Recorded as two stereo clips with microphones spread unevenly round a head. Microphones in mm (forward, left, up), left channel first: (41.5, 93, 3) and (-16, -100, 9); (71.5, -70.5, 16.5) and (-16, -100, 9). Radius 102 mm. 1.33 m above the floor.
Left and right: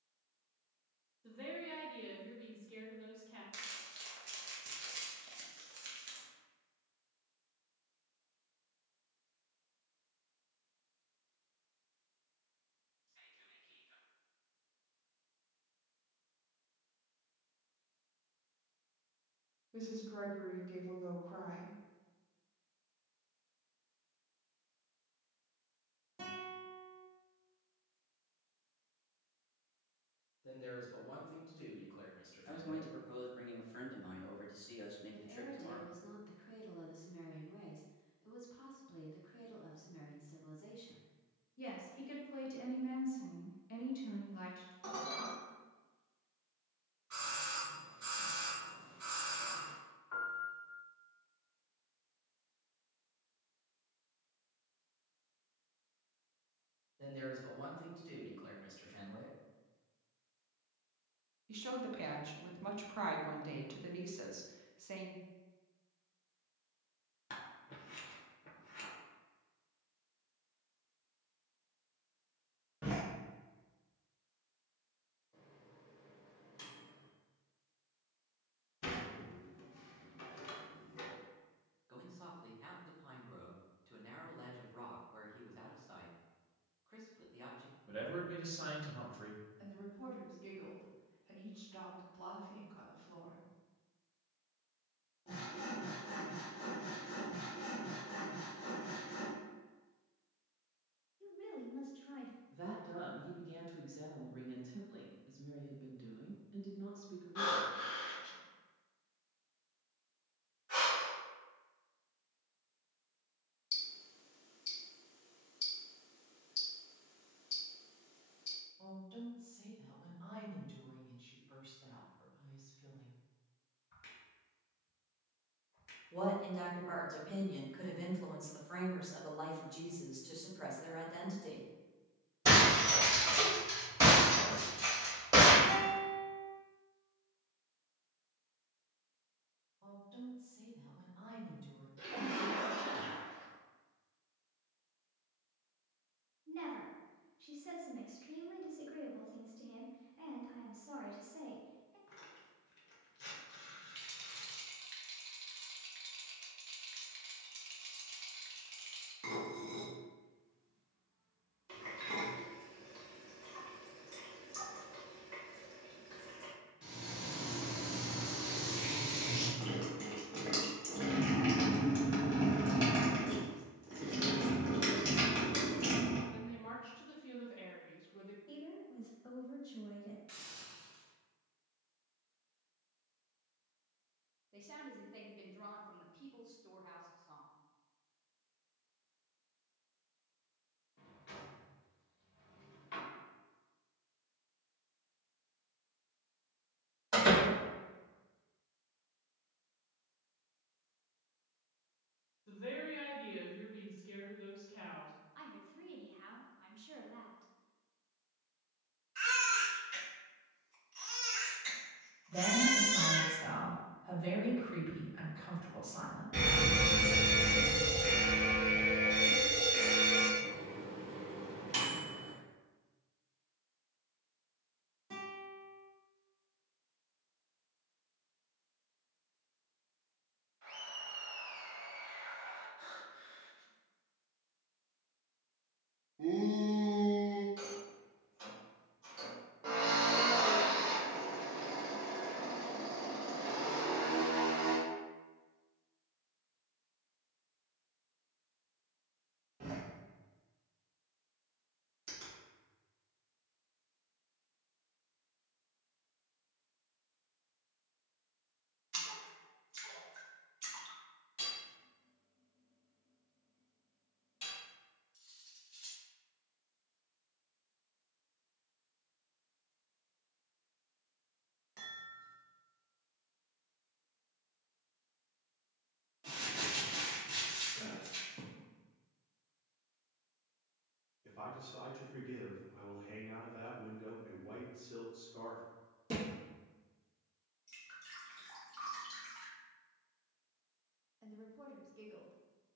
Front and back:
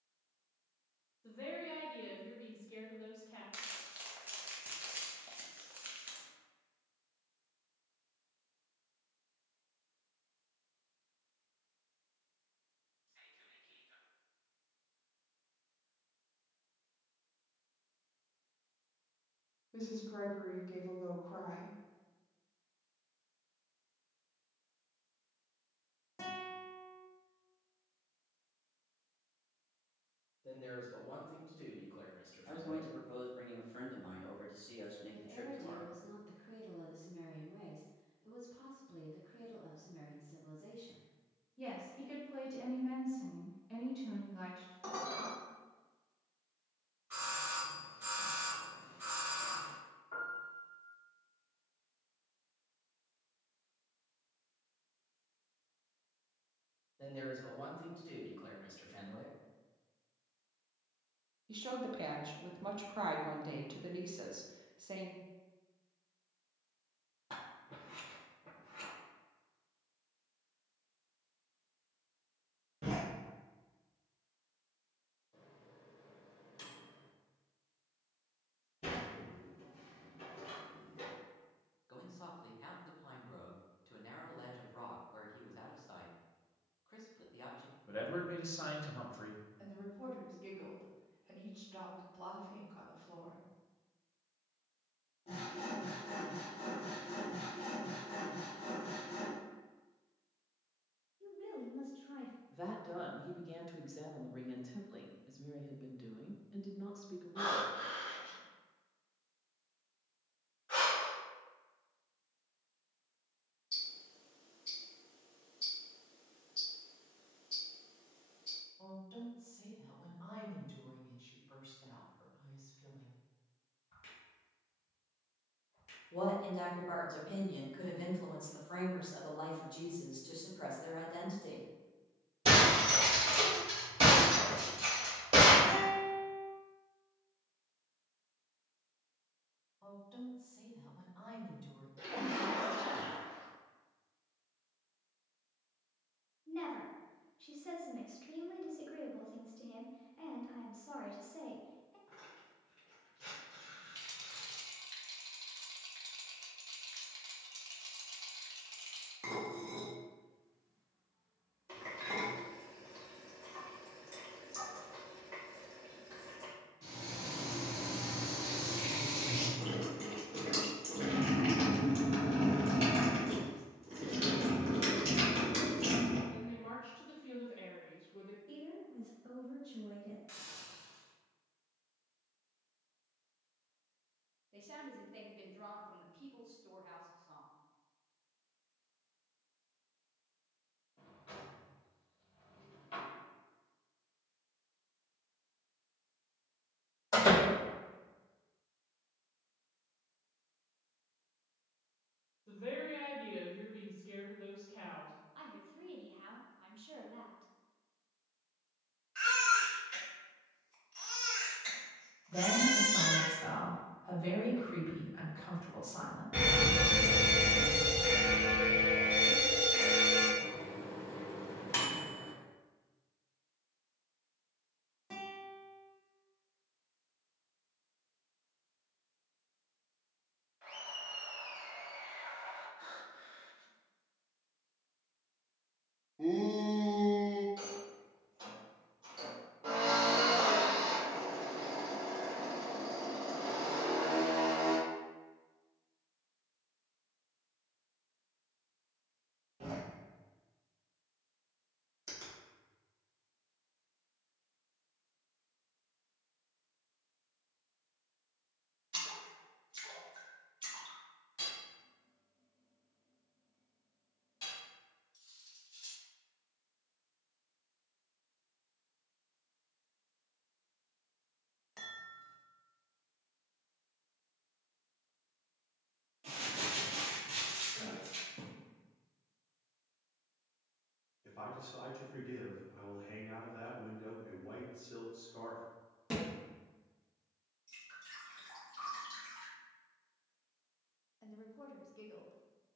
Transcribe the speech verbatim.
The very idea of your being scared of those cats. Sei che un echito. Missus Gregory gave a low cry. I was going to propose bringing a friend of mine over to see us make the trip Eridale tomorrow. was not the cradle of the Sumerian race. It was possibly the cradle of Sumerian civilization. Yes, he could play to any man's singing, any tune he liked. He showed the patch with much pride one day to the nieces, saying, Going softly out of the pine grove to a narrow ledge of rock where he was out of sight, Chris put the object. But Edward made a sign to Humphrey, and the reporters giggled, and each dropped a blot of ink on the floor. You really must try. That done, he began to examine the ring intently, as Mary had been doing, and did not speak a word. Oh, don't say that when I'm enduring it, she burst out, her eyes filling. What, in Doctor Barton's opinion, could have influenced the framers of the Life of Jesus to suppress their identity? Oh, don't say that when I'm enduring. Never. She says some extremely disagreeable things to him, and I am sorry to say. Then they marched to the field of Ares, where the Peter was overjoyed at. They sound as if they had been drawn from the people's storehouse of song. The very idea of your being scared of those cows. I heard three anyhow, I'm sure of that. Then the silence fell, a very creepy, uncomfortable silence. If I decide to forgive, I will hang out of that window a white silk scarf. And the reporters giggled.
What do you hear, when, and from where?
1.2 s a woman speaking: 40° right, 1.4 m
3.5 s crumpling: 100° right, 0.6 m
13.1 s whispering: 90° right, 1.3 m
19.7 s a woman speaking: 35° right, 1.1 m
26.2 s a guitar: 40° right, 0.8 m
30.4 s a man speaking: 60° left, 0.8 m
32.5 s a man speaking: 30° left, 0.9 m
35.1 s a woman speaking: 80° left, 0.9 m
41.6 s a woman speaking: 115° left, 0.7 m
44.8 s dishes clattering: 95° right, 1.3 m
47.1 s a doorbell: 95° right, 1.8 m
50.1 s a piano: 60° left, 0.6 m
57.0 s a man speaking: 55° right, 1.8 m
61.5 s a woman speaking: 120° right, 0.6 m
67.3 s scissors: 130° left, 0.5 m
72.8 s a door slam: 170° left, 0.7 m
75.3 s a microwave: straight ahead, 0.7 m
78.8 s a sliding door: 70° left, 0.6 m
81.9 s a man speaking: 30° right, 0.8 m
87.9 s a man speaking: 45° right, 0.8 m
89.6 s a woman speaking: 85° right, 1.6 m
95.3 s sawing: 5° left, 0.9 m
101.2 s a woman speaking: 160° left, 0.7 m
102.5 s a woman speaking: 70° right, 1.1 m
107.3 s breathing: 75° left, 0.6 m
110.7 s breathing: 55° right, 1.9 m
113.7 s ticking: 80° left, 0.8 m
118.8 s a woman speaking: 40° right, 1.7 m
123.9 s a crack: 35° left, 0.8 m
126.1 s a woman speaking: 15° right, 1.0 m
132.4 s breaking glass: straight behind, 1.2 m
135.7 s a guitar: 120° right, 1.2 m
139.8 s a woman speaking: 65° right, 1.8 m
142.0 s a splash: 100° right, 1.4 m
146.5 s a woman speaking: 60° right, 1.5 m
152.1 s tearing paper: 105° left, 0.6 m
153.9 s a rattle: 130° right, 0.6 m
159.2 s dishes clattering: 100° right, 1.0 m
161.7 s a running tap: 100° right, 1.4 m
166.8 s frying: 175° left, 0.8 m
169.6 s dripping: 175° right, 1.1 m
176.3 s a woman speaking: 5° right, 1.0 m
178.5 s a woman speaking: 145° left, 0.7 m
180.3 s a hiss: 40° right, 1.5 m
184.5 s a woman speaking: 175° right, 0.6 m
191.0 s a drawer: 40° left, 0.8 m
197.1 s a door slam: 35° right, 1.7 m
202.5 s a woman speaking: 65° left, 0.9 m
205.3 s a woman speaking: 145° right, 0.5 m
209.2 s a baby crying: 60° right, 1.9 m
212.3 s a woman speaking: 40° right, 1.9 m
216.3 s a fire alarm: 115° right, 0.9 m
220.4 s a microwave: 45° right, 0.8 m
225.1 s a guitar: 80° right, 1.0 m
230.6 s laughter: 85° right, 1.9 m
232.8 s breathing: 35° left, 1.3 m
236.2 s a shout: 75° right, 0.5 m
237.6 s a rattle: 125° right, 1.1 m
239.6 s a drill: 175° right, 0.9 m
249.6 s a door slam: 160° right, 0.8 m
252.1 s a finger snap: 105° right, 1.4 m
258.9 s a splash: 125° right, 0.9 m
261.4 s hammering: 20° left, 1.2 m
265.1 s cutlery clinking: 20° right, 1.4 m
271.8 s a chime: 70° right, 1.0 m
276.2 s crumpling: 175° right, 0.6 m
277.7 s a gasp: 90° right, 1.8 m
281.2 s a man speaking: 45° right, 2.0 m
286.1 s a thud: 75° right, 1.4 m
287.7 s dripping: 165° left, 1.3 m
291.2 s a woman speaking: 35° right, 0.7 m